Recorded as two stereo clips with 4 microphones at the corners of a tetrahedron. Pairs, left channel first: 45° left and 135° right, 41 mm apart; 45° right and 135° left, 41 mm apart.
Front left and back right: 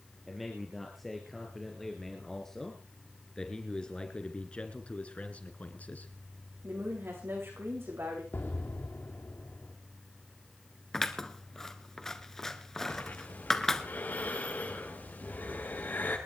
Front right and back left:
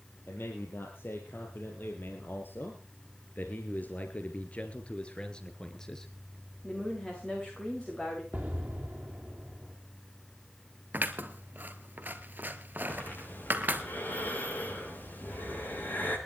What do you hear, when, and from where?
0.3 s a man speaking: 45° right, 3.5 m; by 6.1 s 30° left, 2 m
6.6 s a woman speaking: 110° right, 9 m
8.3 s an explosion: 80° left, 3.5 m
10.9 s scissors: 120° left, 1.3 m
12.9 s breathing: 5° left, 9.5 m